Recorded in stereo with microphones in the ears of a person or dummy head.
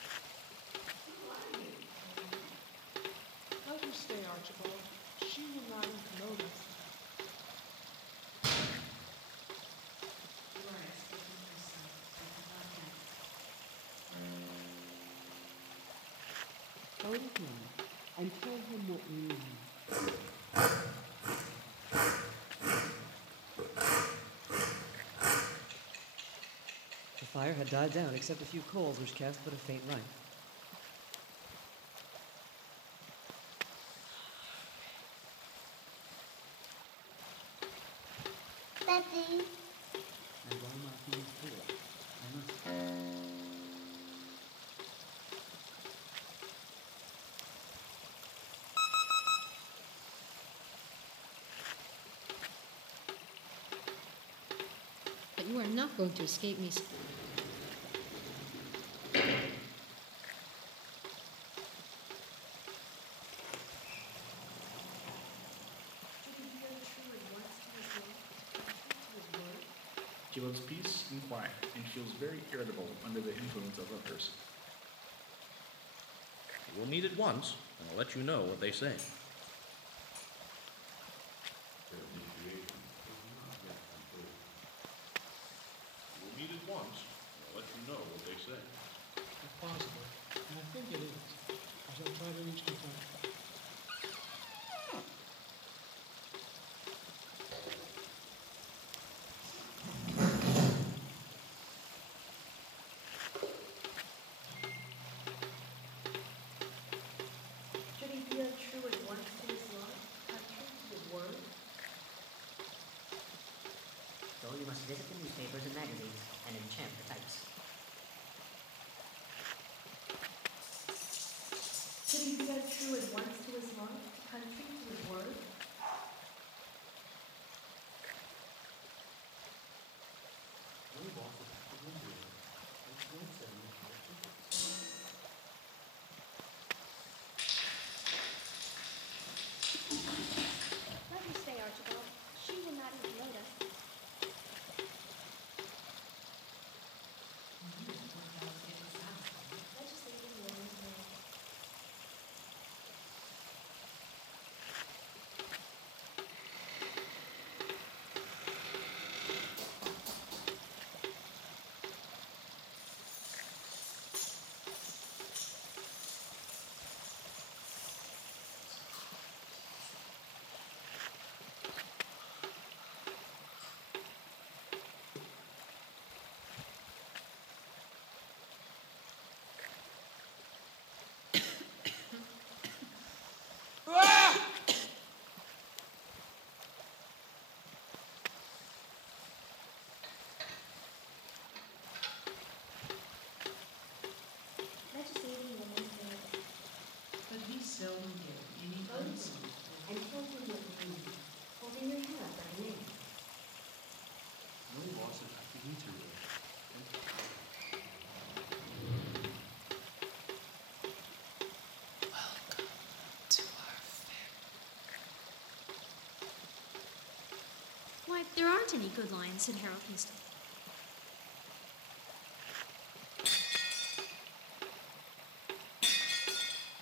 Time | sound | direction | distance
1.1 | a woman speaking | 90° right | 4.5 m
3.6 | a woman speaking | 25° left (ahead or behind) | 1.4 m
8.4 | a gunshot | 55° right (ahead or behind) | 3 m
10.5 | a woman speaking | 85° right | 6 m
14.1 | a guitar | 75° right (ahead or behind) | 3 m
17.0 | a woman speaking | 30° right (ahead or behind) | 0.6 m
19.9 | sawing | 20° right (ahead or behind) | 1.1 m
25.7 | ticking | 25° right (ahead or behind) | 1.1 m
27.2 | a man speaking | 45° right (ahead or behind) | 0.6 m
34.1 | whispering | 25° right (ahead or behind) | 4.5 m
38.9 | a child speaking | 85° right | 0.6 m
40.4 | a man speaking | 10° left (ahead or behind) | 1.0 m
42.6 | a guitar | 10° left (ahead or behind) | 1.1 m
48.8 | an alarm clock | 15° left (ahead or behind) | 0.8 m
55.4 | a woman speaking | 30° right (ahead or behind) | 0.6 m
56.9 | a sliding door | 65° left (ahead or behind) | 6.5 m
63.3 | a sliding door | 45° left (ahead or behind) | 1.0 m
66.2 | a woman speaking | 60° left (ahead or behind) | 1.7 m
70.3 | a man speaking | 15° right (ahead or behind) | 1.4 m
76.7 | a man speaking | 50° left (ahead or behind) | 0.6 m
79.0 | cutlery clinking | 75° left (ahead or behind) | 3 m
81.9 | a man speaking | 85° left | 3 m
86.1 | a man speaking | 35° left (ahead or behind) | 1.7 m
89.4 | a man speaking | 35° right (ahead or behind) | 1.7 m
93.9 | a cupboard door | 15° left (ahead or behind) | 0.6 m
97.5 | a zipper | 40° right (ahead or behind) | 1.9 m
104.4 | a microwave | 60° left (ahead or behind) | 6.5 m
108.0 | a woman speaking | 5° right (ahead or behind) | 2 m
114.4 | a man speaking | 5° right (ahead or behind) | 1.5 m
120.6 | keys jangling | 85° left | 7.5 m
122.1 | a woman speaking | 30° left (ahead or behind) | 3.5 m
125.8 | a dog barking | 55° right (ahead or behind) | 5.5 m
130.9 | a man speaking | 20° right (ahead or behind) | 3 m
134.5 | a chime | 60° left (ahead or behind) | 3 m
137.4 | frying | 80° left | 5.5 m
139.7 | a drawer | 30° left (ahead or behind) | 1.0 m
141.1 | a woman speaking | 30° right (ahead or behind) | 0.9 m
147.6 | a woman speaking | 70° left (ahead or behind) | 8 m
149.7 | a woman speaking | 20° left (ahead or behind) | 4 m
156.3 | a squeak | 45° right (ahead or behind) | 7 m
159.6 | running footsteps | 45° right (ahead or behind) | 6.5 m
162.8 | keys jangling | 20° left (ahead or behind) | 3.5 m
168.7 | chewing | 80° left | 7 m
175.2 | a splash | 55° left (ahead or behind) | 1.1 m
181.3 | a cough | 65° right (ahead or behind) | 0.9 m
183.9 | a scream | centre (ahead or behind) | 1.2 m
190.0 | dishes clattering | 45° right (ahead or behind) | 1.4 m
194.9 | a woman speaking | 40° left (ahead or behind) | 1.7 m
197.3 | a woman speaking | 70° left (ahead or behind) | 2.5 m
198.9 | a woman speaking | 20° right (ahead or behind) | 4.5 m
204.7 | a man speaking | 70° right (ahead or behind) | 1.6 m
206.9 | a sliding door | 45° right (ahead or behind) | 3.5 m
208.6 | a whoosh | 65° left (ahead or behind) | 3.5 m
212.1 | whispering | 75° right (ahead or behind) | 0.9 m
218.1 | a woman speaking | 70° left (ahead or behind) | 0.7 m
223.2 | breaking glass | 35° left (ahead or behind) | 2.5 m